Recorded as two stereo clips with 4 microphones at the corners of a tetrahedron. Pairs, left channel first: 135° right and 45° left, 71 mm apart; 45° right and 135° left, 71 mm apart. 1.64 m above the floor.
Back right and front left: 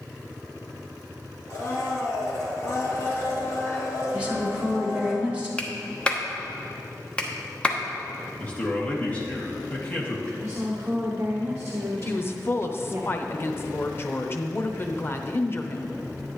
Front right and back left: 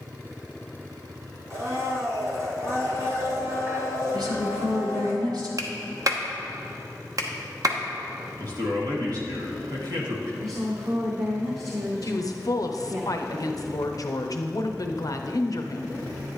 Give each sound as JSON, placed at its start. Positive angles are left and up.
{"t": 1.5, "sound": "a blender", "azimuth_deg": 180, "distance_m": 2.0}
{"t": 4.1, "sound": "a woman speaking", "azimuth_deg": 115, "distance_m": 1.5}
{"t": 5.6, "sound": "a clap", "azimuth_deg": 155, "distance_m": 0.9}
{"t": 8.4, "sound": "a man speaking", "azimuth_deg": 155, "distance_m": 1.9}
{"t": 10.4, "sound": "a woman speaking", "azimuth_deg": 95, "distance_m": 1.0}
{"t": 12.0, "sound": "a woman speaking", "azimuth_deg": -80, "distance_m": 0.8}